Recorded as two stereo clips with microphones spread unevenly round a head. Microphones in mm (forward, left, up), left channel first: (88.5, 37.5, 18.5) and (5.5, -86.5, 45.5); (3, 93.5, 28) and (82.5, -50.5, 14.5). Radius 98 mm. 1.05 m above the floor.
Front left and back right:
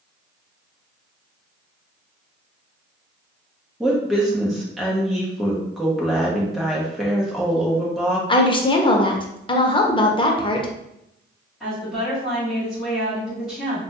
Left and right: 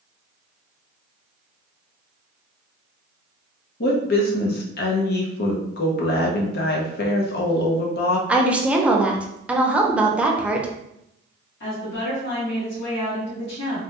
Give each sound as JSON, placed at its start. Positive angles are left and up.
{"t": 3.8, "sound": "a woman speaking", "azimuth_deg": 140, "distance_m": 0.6}
{"t": 8.3, "sound": "a woman speaking", "azimuth_deg": 15, "distance_m": 0.6}
{"t": 11.6, "sound": "a woman speaking", "azimuth_deg": 145, "distance_m": 1.7}